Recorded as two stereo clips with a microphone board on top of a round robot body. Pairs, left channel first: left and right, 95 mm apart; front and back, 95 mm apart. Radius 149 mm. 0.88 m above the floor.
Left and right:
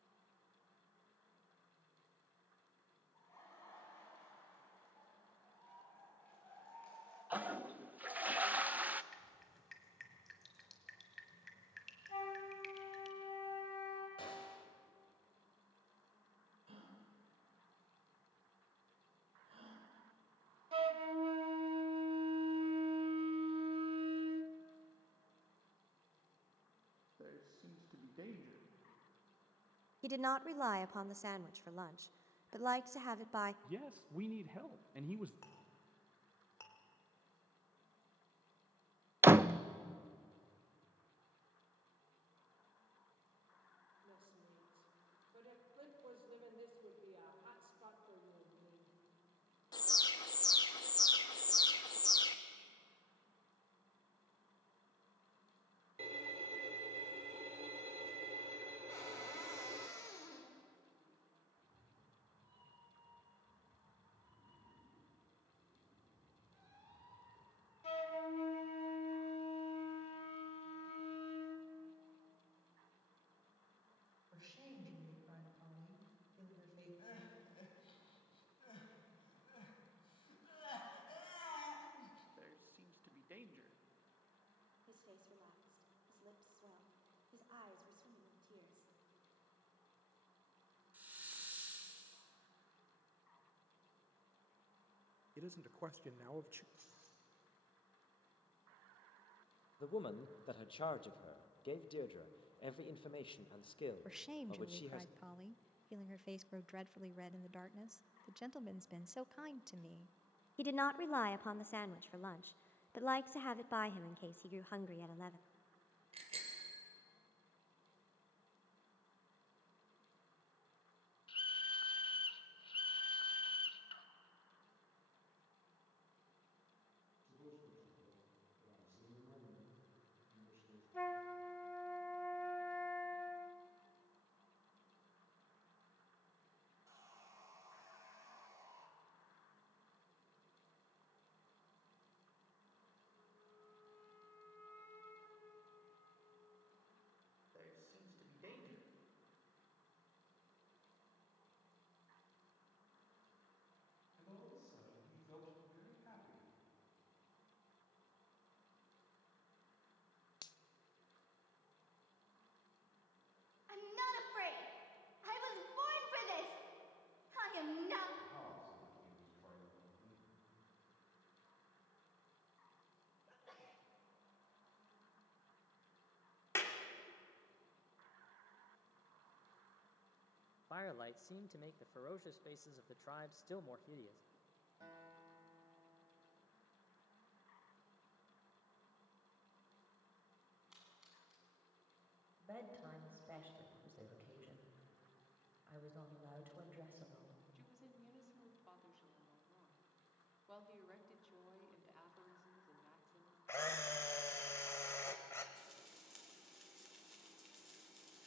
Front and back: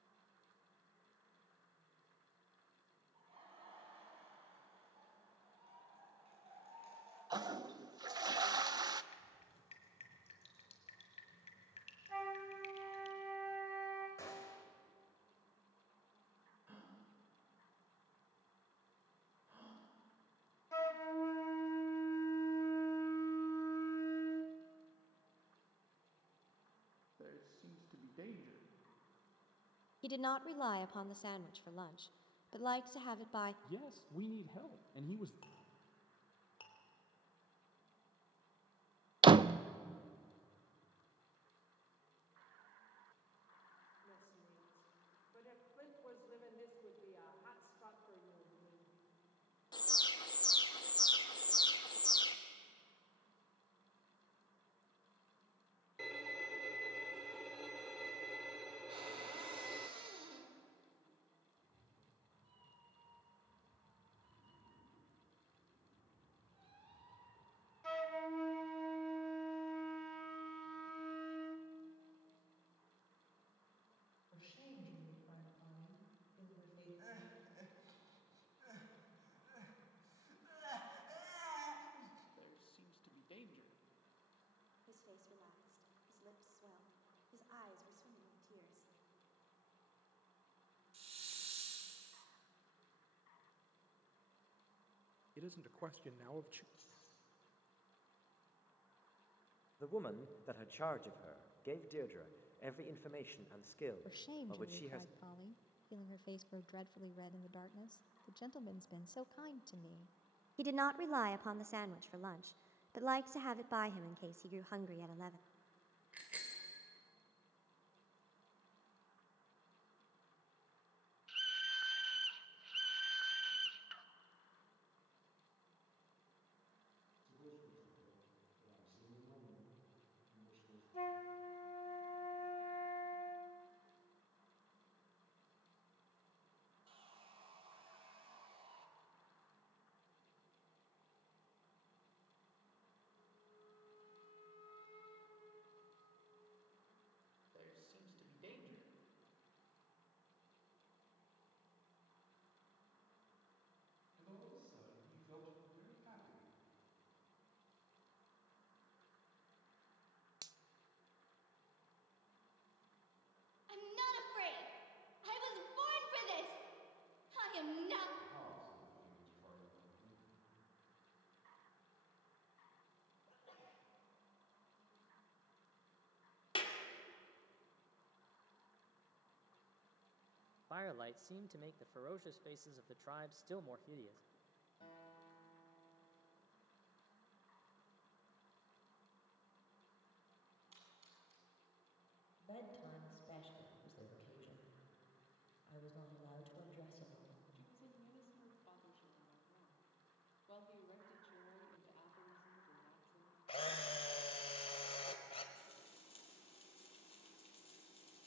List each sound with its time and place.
3.1 s laughter: 150° left, 7.5 m; by 7.2 s 165° left, 10.5 m
7.3 s a toilet flushing: 160° right, 0.9 m
9.1 s dripping: straight ahead, 1.1 m
12.1 s a flute: 105° left, 6.5 m
14.2 s a gunshot: 60° left, 3 m
16.7 s a gasp: 110° right, 3 m
20.7 s a flute: 65° right, 0.6 m
27.2 s a man speaking: 135° right, 1.3 m
30.0 s a woman speaking: 35° right, 0.6 m
33.6 s a man speaking: 20° right, 0.7 m
35.4 s a clink: 30° left, 2 m
39.2 s a door slam: 155° right, 0.5 m
44.0 s a woman speaking: 70° right, 3.5 m
49.7 s an alarm: 45° left, 1.2 m
56.0 s a violin: 90° right, 0.6 m
58.9 s a cupboard door: 150° left, 3 m
61.6 s a cat meowing: 150° right, 5.5 m
67.8 s a flute: 85° left, 1.6 m
74.3 s a woman speaking: 40° right, 6 m
77.0 s crying: 125° left, 3 m
82.4 s a man speaking: 20° right, 1.4 m
84.9 s a woman speaking: 130° right, 2 m
90.9 s a hiss: 165° right, 1.7 m
95.4 s a man speaking: 125° right, 0.8 m
96.7 s keys jangling: 25° right, 7 m
99.8 s a man speaking: 65° left, 1.0 m
104.0 s a woman speaking: 5° right, 0.6 m
110.6 s a woman speaking: 140° left, 0.6 m
116.1 s a bicycle bell: 105° right, 3 m
121.3 s a scream: 95° left, 1.6 m
127.2 s a man speaking: 155° right, 8.5 m
130.9 s a flute: 15° left, 0.9 m
136.9 s sawing: 150° right, 1.7 m
143.1 s a flute: 20° left, 2.5 m
147.5 s a man speaking: 155° right, 3.5 m
154.2 s a man speaking: 150° left, 8.5 m
160.4 s a finger snap: 130° left, 0.6 m
163.7 s a shout: 155° right, 1.9 m
168.2 s a man speaking: 155° left, 8 m
173.3 s a sneeze: straight ahead, 5.5 m
176.6 s a clap: 25° left, 3 m
180.7 s a man speaking: 135° left, 0.5 m
184.8 s a guitar: 35° right, 4 m
190.7 s a splash: 175° right, 7 m
192.4 s a woman speaking: 20° right, 4.5 m
197.6 s a woman speaking: 5° right, 3 m
203.5 s a camera shutter: 25° left, 1.4 m
205.6 s frying: 5° right, 4.5 m